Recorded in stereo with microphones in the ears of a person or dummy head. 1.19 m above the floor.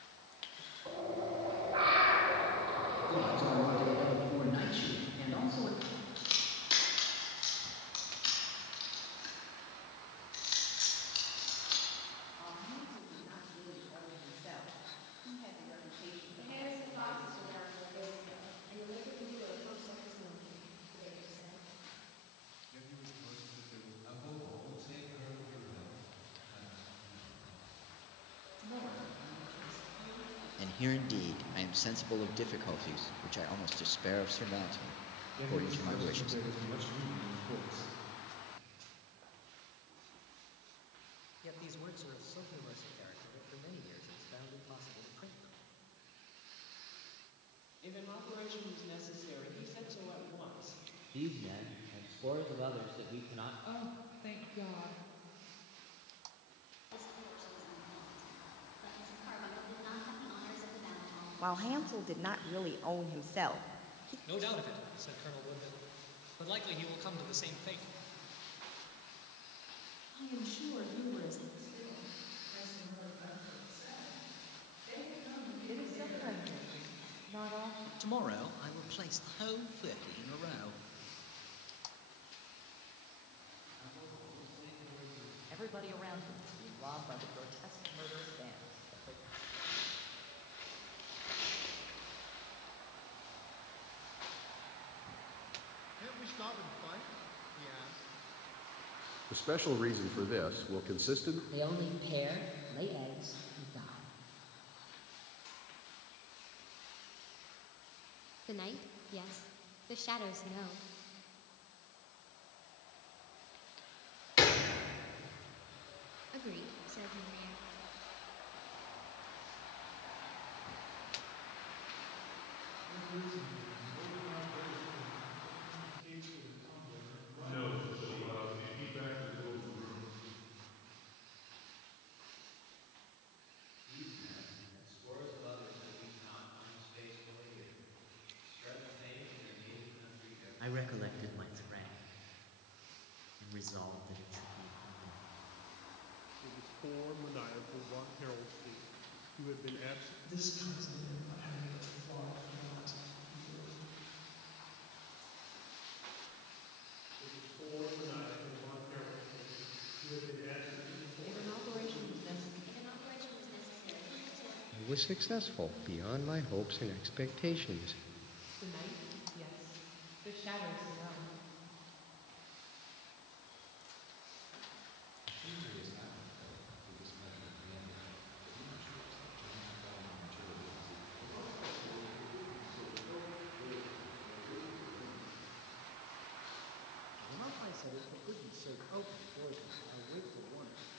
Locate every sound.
0.8 s a bird: 30° right (ahead or behind), 1.7 m
3.1 s a man speaking: 30° left (ahead or behind), 1.9 m
5.8 s a crack: 25° left (ahead or behind), 2.5 m
12.4 s a woman speaking: 15° left (ahead or behind), 2.5 m
16.4 s a woman speaking: 45° right (ahead or behind), 3 m
22.7 s a man speaking: 85° left, 2 m
24.0 s a man speaking: 55° left (ahead or behind), 6.5 m
28.6 s a man speaking: 60° right (ahead or behind), 1.8 m
30.6 s a man speaking: 35° left (ahead or behind), 0.7 m
35.4 s a man speaking: 35° right (ahead or behind), 1.5 m
41.4 s a man speaking: 70° left (ahead or behind), 1.2 m
47.8 s a woman speaking: 30° left (ahead or behind), 3 m
51.1 s a man speaking: 35° right (ahead or behind), 0.6 m
53.6 s a woman speaking: 55° left (ahead or behind), 1.2 m
56.9 s a woman speaking: 60° left (ahead or behind), 3.5 m
61.4 s a woman speaking: 10° right (ahead or behind), 0.5 m
64.3 s a man speaking: 50° left (ahead or behind), 1.5 m
70.1 s a woman speaking: 85° left, 2.5 m
71.6 s a woman speaking: 55° right (ahead or behind), 4 m
75.7 s a woman speaking: 20° right (ahead or behind), 1.4 m
78.0 s a man speaking: 70° left (ahead or behind), 0.8 m
83.8 s a man speaking: 25° right (ahead or behind), 3 m
85.5 s a man speaking: 5° right (ahead or behind), 1.6 m
89.2 s tearing paper: 15° left (ahead or behind), 1.8 m
96.0 s a man speaking: 5° right (ahead or behind), 1.2 m
99.3 s a man speaking: 15° right (ahead or behind), 0.6 m
101.5 s a man speaking: 25° right (ahead or behind), 1.0 m
108.5 s a woman speaking: 15° left (ahead or behind), 0.6 m
114.4 s a gunshot: 25° left (ahead or behind), 1.3 m
116.3 s a woman speaking: 50° right (ahead or behind), 0.9 m
122.9 s a man speaking: 40° right (ahead or behind), 3 m
127.4 s a man speaking: 20° left (ahead or behind), 3.5 m
133.9 s a man speaking: 85° right, 7.5 m
140.6 s a man speaking: 65° right (ahead or behind), 1.0 m
146.4 s a man speaking: 70° left (ahead or behind), 0.6 m
150.2 s a woman speaking: 60° left (ahead or behind), 6 m
157.2 s a man speaking: 15° left (ahead or behind), 5 m
161.2 s a woman speaking: centre (ahead or behind), 1.3 m
162.7 s a woman speaking: 70° left (ahead or behind), 4 m
164.7 s a man speaking: 5° right (ahead or behind), 0.5 m
168.6 s a woman speaking: 5° right (ahead or behind), 1.9 m
175.3 s a man speaking: 35° right (ahead or behind), 3 m
181.1 s a man speaking: 65° right (ahead or behind), 4 m
187.2 s a man speaking: 80° right, 1.0 m